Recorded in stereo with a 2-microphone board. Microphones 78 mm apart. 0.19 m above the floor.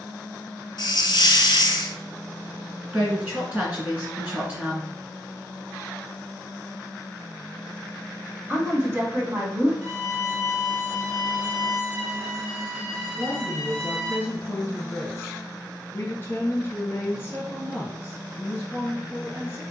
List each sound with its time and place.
0.8 s a hiss: 85° left, 0.6 m
2.9 s a woman speaking: 25° right (ahead or behind), 2.5 m
8.5 s a woman speaking: 30° right (ahead or behind), 1.1 m
9.8 s a violin: 35° right (ahead or behind), 2 m
13.2 s a woman speaking: 30° left (ahead or behind), 1.8 m